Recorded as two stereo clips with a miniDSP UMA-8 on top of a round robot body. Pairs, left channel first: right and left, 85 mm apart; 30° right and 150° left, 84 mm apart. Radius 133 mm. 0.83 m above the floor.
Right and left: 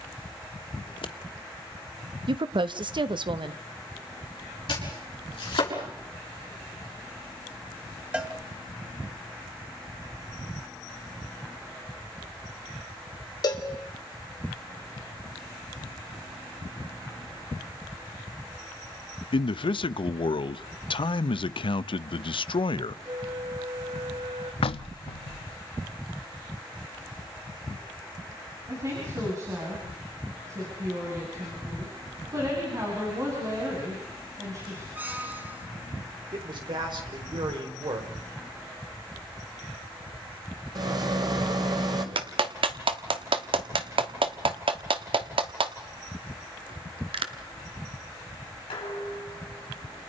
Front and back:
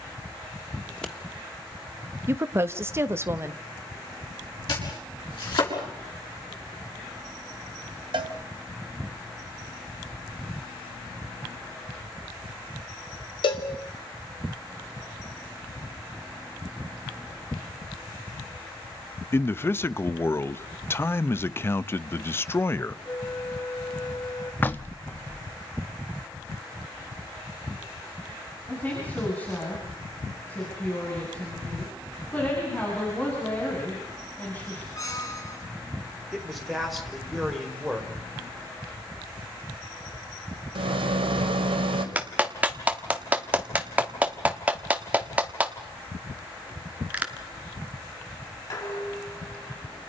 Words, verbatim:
You propose to steal this woman. In the physical world, time is accounted the destroyer. I think so, sir, said Peoria timidly. But anyhow, there was Larry, and she... It was vastly wearying work.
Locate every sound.
0.9 s scissors: 110° right, 1.4 m
2.3 s a woman speaking: 95° left, 1.3 m
4.7 s chopping: 60° right, 7 m
8.1 s a cowbell: 165° left, 2.5 m
13.4 s a cowbell: 50° right, 3 m
19.3 s a man speaking: 90° right, 0.8 m
23.1 s a flute: 40° left, 2 m
24.6 s knocking: 100° right, 0.7 m
28.7 s a woman speaking: 40° left, 7.5 m
35.0 s a squeak: 20° left, 2.5 m
36.3 s a man speaking: 60° left, 5 m
40.8 s a rattle: 135° left, 2 m
42.1 s a clap: 75° left, 1.4 m
48.7 s dishes clattering: 70° right, 6 m